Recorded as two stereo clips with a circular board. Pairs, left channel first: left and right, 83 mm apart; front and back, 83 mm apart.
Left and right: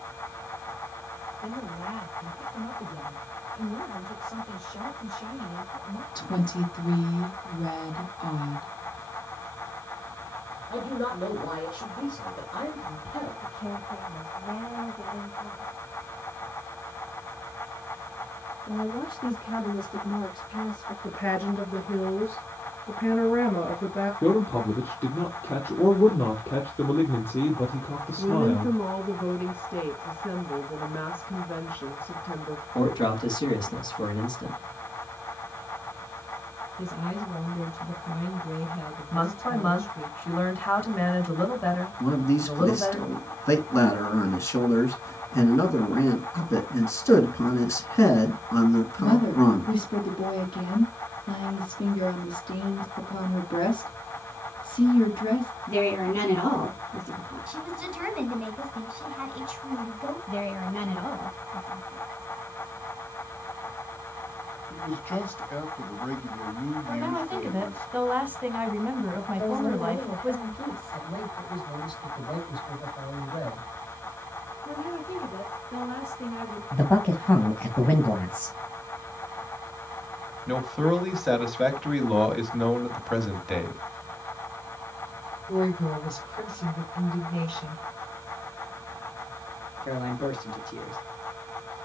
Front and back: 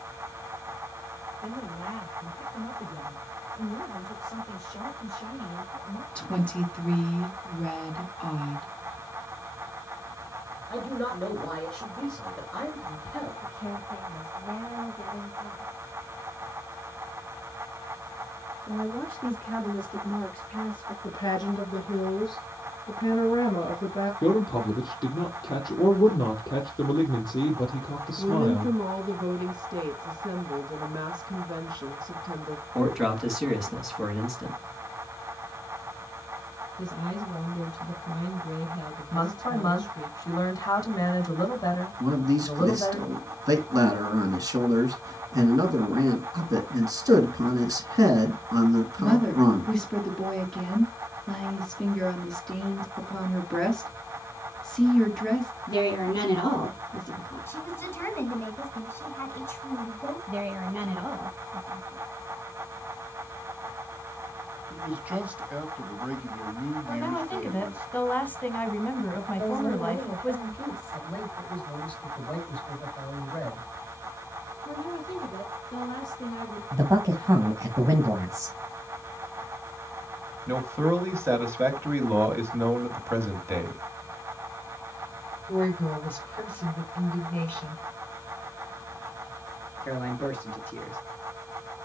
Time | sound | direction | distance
1.4 | a woman speaking | 45° left | 6 m
6.2 | a woman speaking | 75° left | 3 m
10.7 | a man speaking | 75° left | 4.5 m
13.4 | a woman speaking | 65° left | 5.5 m
18.7 | a woman speaking | 65° left | 4.5 m
21.0 | a woman speaking | 30° left | 4.5 m
24.2 | a man speaking | 30° left | 4.5 m
28.2 | a woman speaking | 155° left | 2.5 m
32.8 | a man speaking | 90° left | 3 m
36.8 | a woman speaking | 35° left | 6.5 m
39.1 | a woman speaking | 30° left | 2 m
42.0 | a man speaking | 140° left | 2.5 m
49.0 | a woman speaking | 80° left | 3.5 m
55.7 | a woman speaking | 35° left | 5 m
57.5 | a woman speaking | 20° right | 1.5 m
60.3 | a woman speaking | 135° left | 1.4 m
64.7 | a man speaking | 125° left | 1.5 m
66.9 | a woman speaking | 45° right | 1.3 m
69.4 | a woman speaking | 50° left | 7 m
70.9 | a man speaking | 70° left | 5 m
74.7 | a woman speaking | 35° left | 5 m
76.7 | a man speaking | 150° left | 1.6 m
80.5 | a man speaking | 175° right | 1.7 m
85.5 | a woman speaking | 60° left | 6.5 m
89.8 | a man speaking | 65° left | 3.5 m